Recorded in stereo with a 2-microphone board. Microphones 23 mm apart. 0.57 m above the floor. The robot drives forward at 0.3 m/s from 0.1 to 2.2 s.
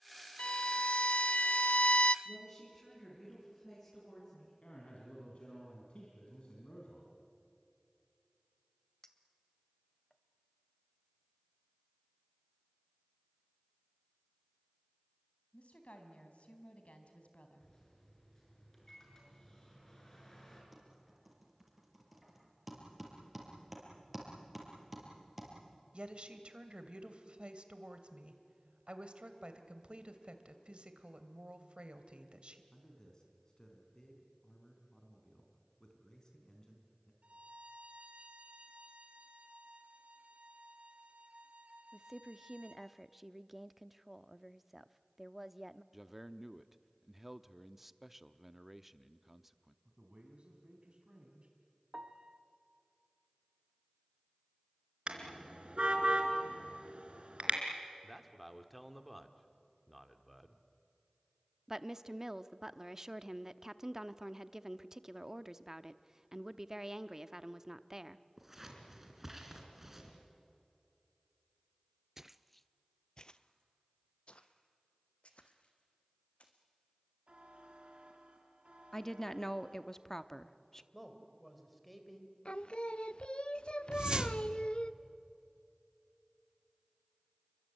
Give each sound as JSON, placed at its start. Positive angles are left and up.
{"t": 0.4, "sound": "a violin", "side_deg": 60, "distance_m": 0.7}
{"t": 2.2, "sound": "a woman speaking", "side_deg": 25, "distance_m": 7.5}
{"t": 4.6, "sound": "a man speaking", "side_deg": 60, "distance_m": 4.5}
{"t": 9.0, "sound": "a clink", "side_deg": 20, "distance_m": 1.6}
{"t": 15.5, "sound": "a woman speaking", "side_deg": 75, "distance_m": 3.5}
{"t": 17.6, "sound": "a microwave", "side_deg": 25, "distance_m": 6.5}
{"t": 20.7, "sound": "typing on a keyboard", "side_deg": -5, "distance_m": 6.0}
{"t": 25.9, "sound": "a woman speaking", "side_deg": -55, "distance_m": 2.5}
{"t": 32.7, "sound": "a man speaking", "side_deg": 30, "distance_m": 4.5}
{"t": 37.2, "sound": "a violin", "side_deg": -80, "distance_m": 1.7}
{"t": 41.9, "sound": "a woman speaking", "side_deg": -10, "distance_m": 0.6}
{"t": 45.9, "sound": "a man speaking", "side_deg": -10, "distance_m": 0.8}
{"t": 49.9, "sound": "a man speaking", "side_deg": -55, "distance_m": 3.5}
{"t": 51.9, "sound": "a piano", "side_deg": -45, "distance_m": 1.1}
{"t": 55.1, "sound": "a car horn", "side_deg": -55, "distance_m": 3.5}
{"t": 58.0, "sound": "a man speaking", "side_deg": 0, "distance_m": 1.6}
{"t": 61.7, "sound": "a woman speaking", "side_deg": -25, "distance_m": 0.7}
{"t": 68.4, "sound": "scissors", "side_deg": -10, "distance_m": 3.5}
{"t": 72.2, "sound": "footsteps", "side_deg": -20, "distance_m": 0.5}
{"t": 77.3, "sound": "a buzzer", "side_deg": -60, "distance_m": 3.0}
{"t": 78.9, "sound": "a woman speaking", "side_deg": 20, "distance_m": 0.8}
{"t": 80.9, "sound": "a man speaking", "side_deg": 5, "distance_m": 3.5}
{"t": 82.5, "sound": "singing", "side_deg": 55, "distance_m": 0.6}
{"t": 83.9, "sound": "a whoosh", "side_deg": -45, "distance_m": 1.0}